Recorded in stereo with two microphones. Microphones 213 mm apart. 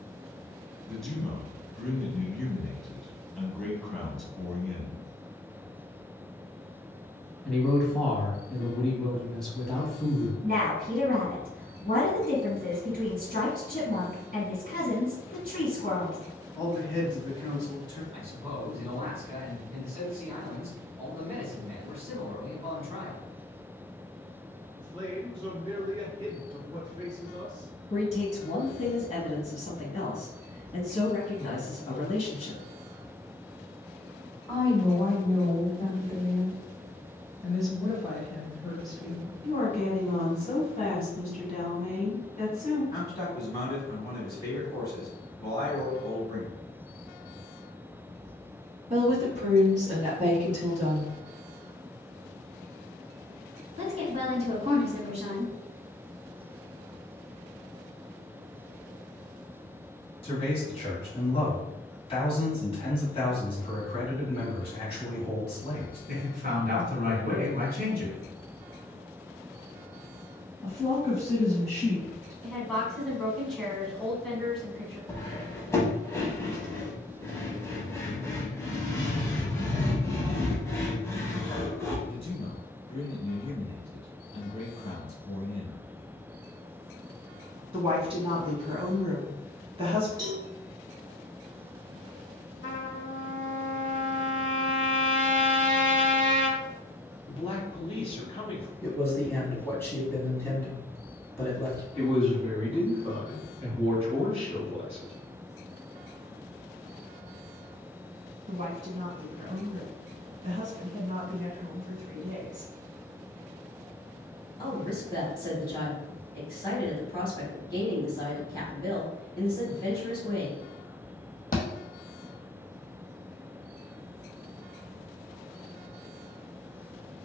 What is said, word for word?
The Duma, brilliantly illuminated, and great crowds pouring in. And he rode far in the woody wilderness without food. Now, Peter Rabbit, what are the differences between Striped Chipmunk and his cousins, the tree squirrels? All the heads of the council took. I suppose in Alaska and in the South Sea Islands, all the medicine men were similarly upon trial. Flames are merely a hint of what faces us. Where he takes one thing as evidence of something else, and so recognizes a relationship. I know, I know, Thunderman. I'm as mortified at having hurt his feelings. You are getting on so fast, Mister Dalmain. That's soon. Comstock was mounted on one of his favorite horses, while I rode Old Bringer. Well, with the prunes and that bacon till done. Let's get well into a corner, Zippershawn. Surveys the church, and lo, thousands and tens of thousands of her accredited members actually hold slaves. If it found out the right way, it might change it. A flock of citizen sheep. It had boxes and broken chairs, old fenders, and picture The Duma, brilliantly illuminated, and great crowds pouring in. The wife did not leave her own room. The husband... The black police are coming. It was the end of what she had been intending, but it left. It was very dignified and wore torch show glasses. The wife did not leave her own room. The husband had not been at home for three days. I'll risk that, said the child, excited at the prospect of gaining the side of Captain Bill in this adventurous way.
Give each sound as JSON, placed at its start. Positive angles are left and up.
{"t": 0.9, "sound": "a man speaking", "side_deg": 0, "distance_m": 1.0}
{"t": 7.5, "sound": "a man speaking", "side_deg": 0, "distance_m": 1.0}
{"t": 10.4, "sound": "a woman speaking", "side_deg": 35, "distance_m": 1.5}
{"t": 16.6, "sound": "a man speaking", "side_deg": 20, "distance_m": 1.0}
{"t": 18.1, "sound": "a man speaking", "side_deg": -30, "distance_m": 1.8}
{"t": 24.8, "sound": "a man speaking", "side_deg": -25, "distance_m": 1.7}
{"t": 27.9, "sound": "a man speaking", "side_deg": 30, "distance_m": 1.4}
{"t": 34.5, "sound": "a woman speaking", "side_deg": 15, "distance_m": 1.6}
{"t": 37.4, "sound": "a woman speaking", "side_deg": 0, "distance_m": 1.1}
{"t": 39.4, "sound": "a woman speaking", "side_deg": 40, "distance_m": 1.4}
{"t": 42.9, "sound": "a man speaking", "side_deg": 20, "distance_m": 1.1}
{"t": 48.9, "sound": "a woman speaking", "side_deg": -35, "distance_m": 1.9}
{"t": 53.8, "sound": "a woman speaking", "side_deg": -30, "distance_m": 1.8}
{"t": 60.2, "sound": "a man speaking", "side_deg": 25, "distance_m": 1.7}
{"t": 66.1, "sound": "a man speaking", "side_deg": -45, "distance_m": 2.0}
{"t": 70.6, "sound": "a woman speaking", "side_deg": -15, "distance_m": 1.9}
{"t": 72.4, "sound": "a woman speaking", "side_deg": 0, "distance_m": 1.4}
{"t": 75.1, "sound": "cutlery clinking", "side_deg": 10, "distance_m": 0.7}
{"t": 82.1, "sound": "a man speaking", "side_deg": 25, "distance_m": 1.1}
{"t": 87.7, "sound": "a woman speaking", "side_deg": -25, "distance_m": 1.1}
{"t": 90.2, "sound": "a cowbell", "side_deg": -20, "distance_m": 1.5}
{"t": 92.6, "sound": "a trumpet", "side_deg": 60, "distance_m": 0.5}
{"t": 97.3, "sound": "a man speaking", "side_deg": 25, "distance_m": 1.1}
{"t": 98.8, "sound": "a man speaking", "side_deg": 10, "distance_m": 1.1}
{"t": 102.0, "sound": "a man speaking", "side_deg": -30, "distance_m": 1.4}
{"t": 108.5, "sound": "a woman speaking", "side_deg": -35, "distance_m": 1.6}
{"t": 114.6, "sound": "a woman speaking", "side_deg": 20, "distance_m": 1.3}
{"t": 121.5, "sound": "a thud", "side_deg": 40, "distance_m": 1.0}